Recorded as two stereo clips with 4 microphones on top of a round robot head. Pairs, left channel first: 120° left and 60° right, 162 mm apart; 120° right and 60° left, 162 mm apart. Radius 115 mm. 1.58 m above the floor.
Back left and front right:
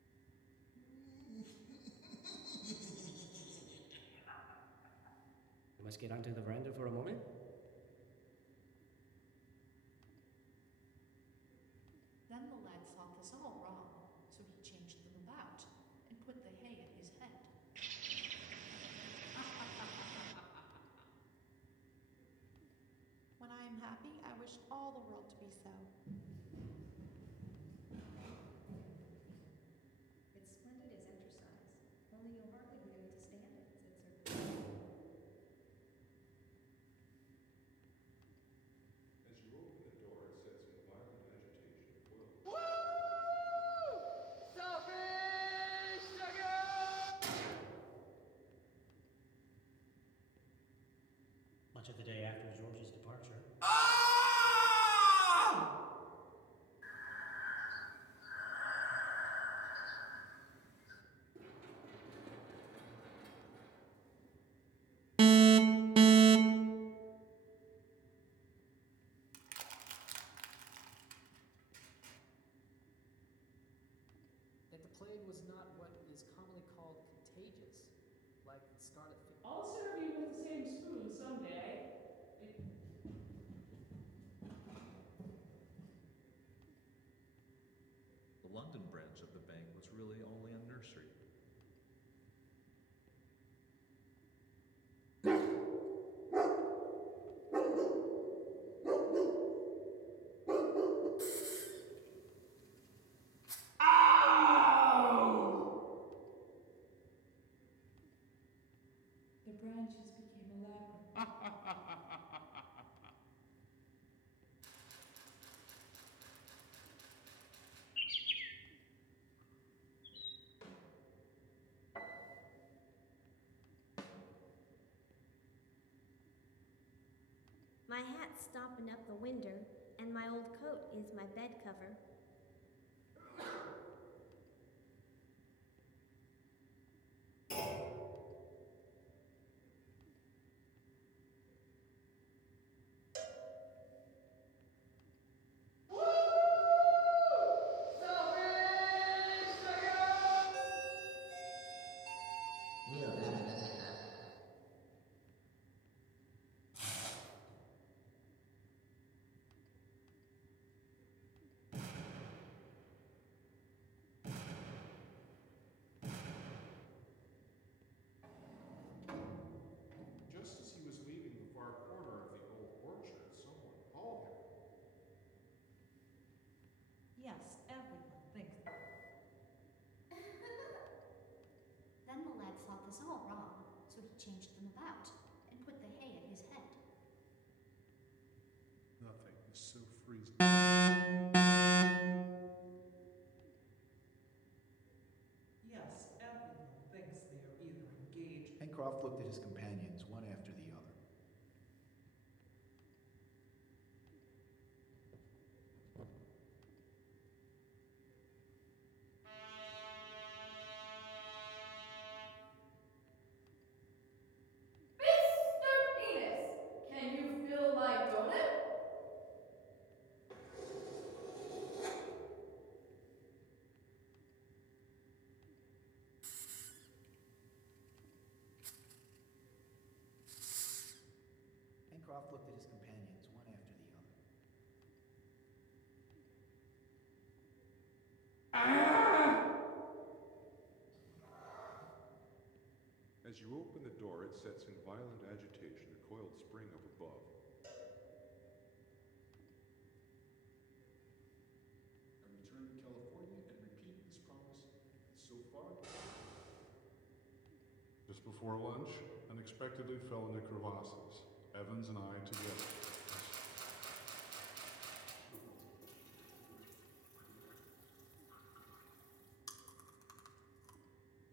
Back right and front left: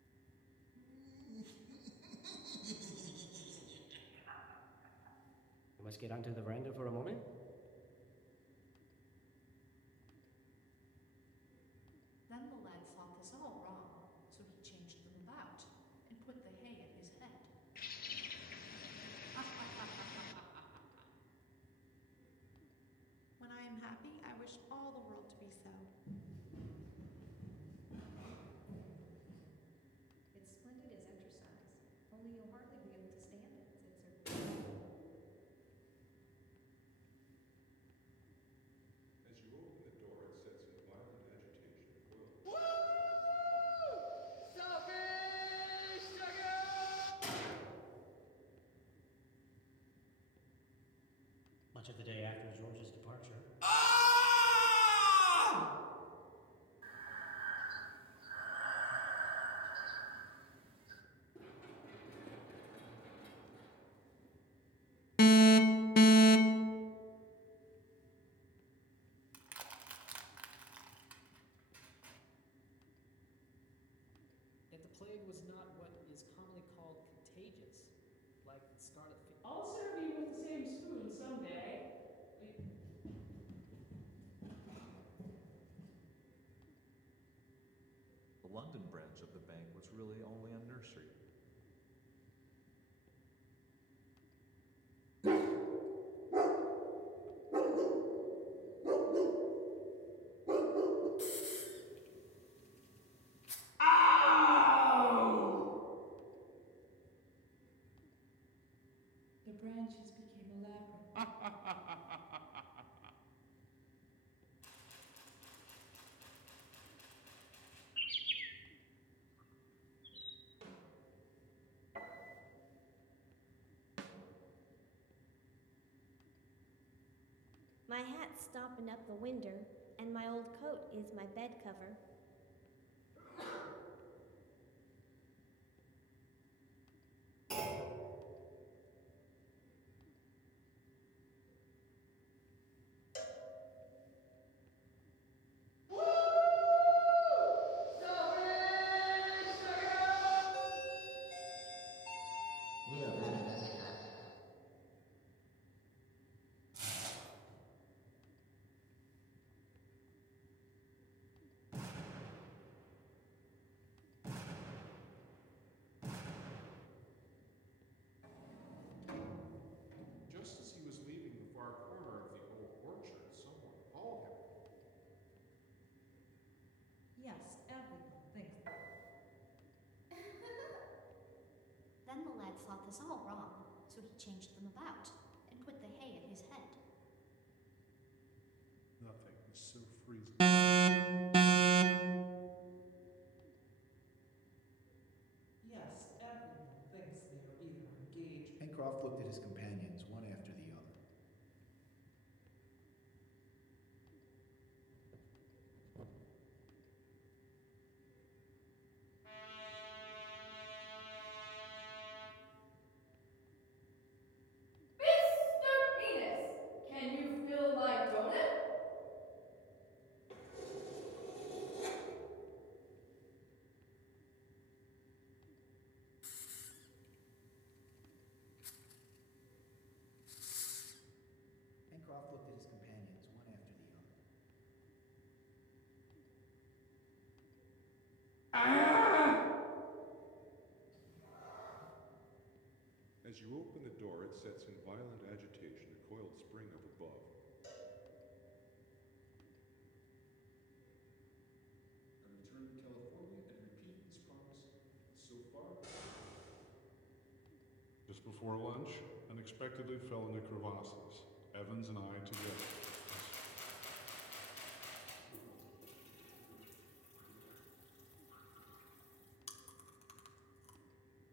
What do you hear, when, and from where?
0.8 s laughter: 85° left, 2 m
5.8 s a man speaking: 40° right, 0.7 m
12.3 s a woman speaking: 100° right, 1.4 m
17.8 s a bird: 95° right, 0.6 m
19.3 s laughter: 95° left, 1.1 m
23.4 s a woman speaking: 125° right, 0.8 m
26.1 s running footsteps: 105° right, 3.5 m
30.3 s a woman speaking: 145° left, 2 m
34.2 s a door slam: 95° right, 4.5 m
39.2 s a man speaking: 90° left, 4 m
42.5 s a shout: 155° right, 0.6 m
47.2 s a gunshot: 75° right, 1.3 m
51.7 s a man speaking: straight behind, 1.0 m
53.6 s a scream: 160° right, 1.4 m
56.8 s breathing: 115° left, 0.9 m
61.4 s running footsteps: 90° right, 2.0 m; by 64.3 s 175° left, 1.9 m
65.2 s an alarm: 110° right, 0.6 m
69.3 s crushing: 20° right, 0.7 m
74.7 s a man speaking: 170° right, 0.9 m
79.4 s a woman speaking: 100° right, 3 m
82.6 s running footsteps: 65° right, 1.6 m; by 86.0 s 170° right, 3.5 m
88.4 s a man speaking: 130° left, 0.6 m
95.2 s a dog barking: 25° left, 1.0 m
101.2 s a hiss: 170° right, 1.0 m
103.8 s a scream: 90° right, 1.2 m
109.5 s a woman speaking: 85° left, 3 m
111.2 s laughter: 90° left, 0.6 m
114.6 s a rattle: 75° right, 2.5 m
118.0 s a bird: 160° left, 0.5 m
120.6 s a snare drum: 115° left, 3.5 m
122.0 s a piano: 75° left, 1.1 m
124.0 s a snare drum: 55° left, 0.6 m
127.9 s a woman speaking: 110° left, 0.6 m
133.2 s a sneeze: 105° right, 3 m
137.5 s a clunk: 150° left, 4 m
143.2 s a cowbell: 90° right, 1.2 m
145.9 s a shout: 120° right, 3.5 m
150.5 s a doorbell: 55° right, 1.7 m
156.7 s tearing paper: 105° left, 1.5 m
161.7 s an explosion: 15° right, 0.9 m
168.2 s a sliding door: 140° right, 1.6 m
170.3 s a man speaking: 90° left, 1.3 m
177.2 s a woman speaking: 145° right, 2 m
178.7 s a piano: 80° left, 1.8 m
180.1 s a giggle: 110° left, 3.5 m
182.1 s a woman speaking: 150° left, 1.4 m
189.0 s a man speaking: 80° right, 0.9 m
190.4 s an alarm: 50° left, 0.9 m
195.6 s a woman speaking: 75° right, 5 m
198.6 s a man speaking: 155° right, 1.1 m
204.9 s breathing: straight ahead, 0.7 m
209.2 s a trumpet: 85° right, 4 m
215.0 s a shout: 80° right, 4.5 m
220.3 s keys jangling: 175° right, 1.4 m
226.2 s a hiss: 95° right, 0.6 m
231.9 s a man speaking: 145° right, 1.4 m
238.5 s a shout: straight behind, 0.8 m
240.9 s a cat meowing: 155° right, 1.0 m
243.2 s a man speaking: 30° left, 0.5 m
247.6 s a cowbell: 135° right, 3.5 m
252.2 s a man speaking: 145° right, 2.5 m
255.8 s an explosion: 140° right, 1.9 m
258.1 s a man speaking: 175° right, 0.8 m
262.3 s a rattle: 65° right, 3 m
265.2 s a toilet flushing: 170° right, 1.8 m
269.5 s chewing: 170° right, 0.9 m